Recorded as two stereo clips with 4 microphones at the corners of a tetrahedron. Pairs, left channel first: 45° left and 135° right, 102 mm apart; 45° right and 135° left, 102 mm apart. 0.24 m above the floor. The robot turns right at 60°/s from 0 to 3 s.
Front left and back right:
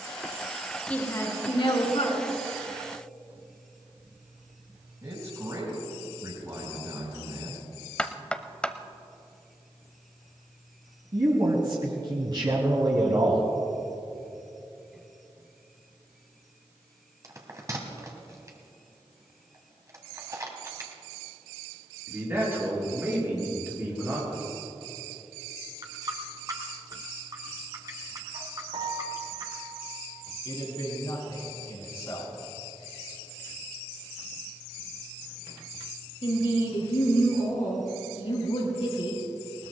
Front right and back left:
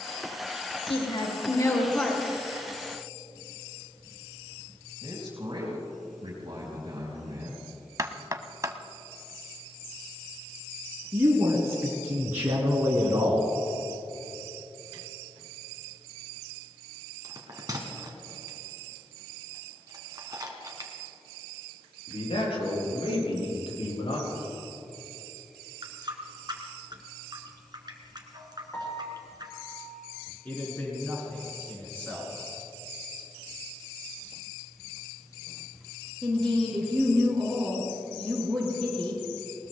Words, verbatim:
He had no heart. "It's great," replied the Doctor then. "You weren't speaking generally at all." To be natural may mean to be monotonous. It had been nothing in itself. Indeed, if you knew all, you would pity.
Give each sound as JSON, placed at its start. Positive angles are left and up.
{"t": 0.9, "sound": "a woman speaking", "azimuth_deg": -35, "distance_m": 3.0}
{"t": 5.0, "sound": "a man speaking", "azimuth_deg": 170, "distance_m": 4.0}
{"t": 8.0, "sound": "knocking", "azimuth_deg": 120, "distance_m": 0.7}
{"t": 11.1, "sound": "a man speaking", "azimuth_deg": -165, "distance_m": 2.0}
{"t": 17.2, "sound": "a bell", "azimuth_deg": 175, "distance_m": 2.0}
{"t": 22.1, "sound": "a man speaking", "azimuth_deg": -65, "distance_m": 5.5}
{"t": 25.8, "sound": "a running tap", "azimuth_deg": 175, "distance_m": 1.9}
{"t": 28.7, "sound": "a piano", "azimuth_deg": -110, "distance_m": 6.0}
{"t": 30.4, "sound": "a man speaking", "azimuth_deg": 30, "distance_m": 2.5}
{"t": 36.2, "sound": "a woman speaking", "azimuth_deg": 40, "distance_m": 3.5}